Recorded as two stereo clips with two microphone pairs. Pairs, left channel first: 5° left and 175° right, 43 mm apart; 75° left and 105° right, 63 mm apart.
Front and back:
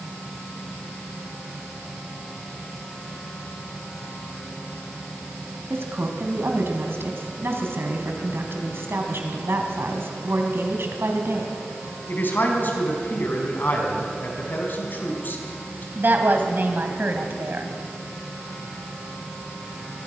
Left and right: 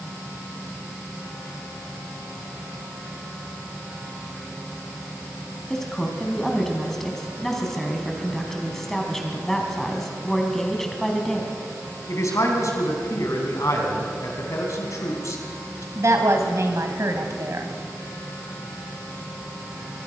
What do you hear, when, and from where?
5.7 s a woman speaking: 160° left, 3.5 m
12.1 s a man speaking: 45° left, 4 m
15.9 s a woman speaking: 135° right, 2.5 m